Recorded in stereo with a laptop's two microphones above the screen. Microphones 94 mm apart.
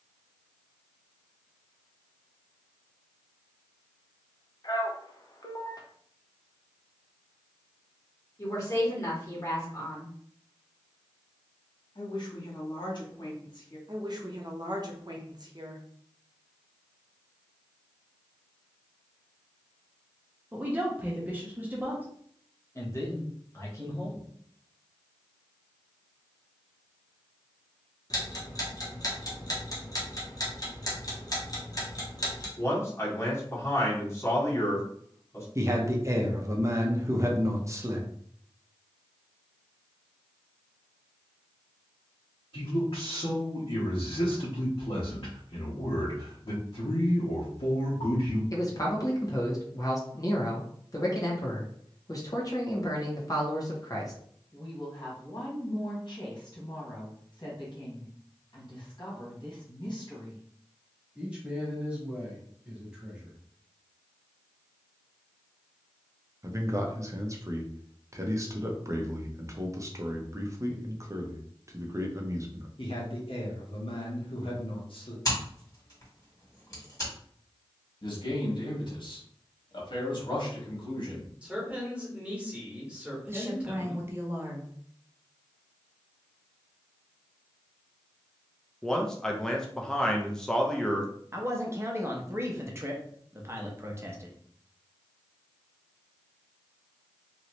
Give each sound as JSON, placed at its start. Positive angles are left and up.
{"t": 4.6, "sound": "a man speaking", "side_deg": 40, "distance_m": 0.8}
{"t": 8.4, "sound": "a woman speaking", "side_deg": 35, "distance_m": 1.8}
{"t": 11.9, "sound": "a woman speaking", "side_deg": 50, "distance_m": 1.8}
{"t": 13.9, "sound": "a woman speaking", "side_deg": -45, "distance_m": 0.8}
{"t": 20.5, "sound": "a woman speaking", "side_deg": -20, "distance_m": 0.7}
{"t": 22.8, "sound": "a man speaking", "side_deg": 30, "distance_m": 1.0}
{"t": 28.1, "sound": "ticking", "side_deg": 40, "distance_m": 0.9}
{"t": 32.6, "sound": "a man speaking", "side_deg": 25, "distance_m": 1.9}
{"t": 35.5, "sound": "a man speaking", "side_deg": -35, "distance_m": 0.6}
{"t": 42.5, "sound": "a man speaking", "side_deg": 75, "distance_m": 1.0}
{"t": 48.5, "sound": "a man speaking", "side_deg": 40, "distance_m": 1.1}
{"t": 54.5, "sound": "a woman speaking", "side_deg": 50, "distance_m": 1.3}
{"t": 61.1, "sound": "a man speaking", "side_deg": -10, "distance_m": 1.1}
{"t": 66.4, "sound": "a man speaking", "side_deg": -35, "distance_m": 0.8}
{"t": 72.8, "sound": "a man speaking", "side_deg": 65, "distance_m": 1.1}
{"t": 75.2, "sound": "scissors", "side_deg": 40, "distance_m": 2.0}
{"t": 78.0, "sound": "a man speaking", "side_deg": 55, "distance_m": 1.7}
{"t": 81.4, "sound": "a man speaking", "side_deg": -15, "distance_m": 1.1}
{"t": 83.3, "sound": "a woman speaking", "side_deg": -25, "distance_m": 0.9}
{"t": 88.8, "sound": "a man speaking", "side_deg": 5, "distance_m": 0.5}
{"t": 91.3, "sound": "a man speaking", "side_deg": -30, "distance_m": 0.6}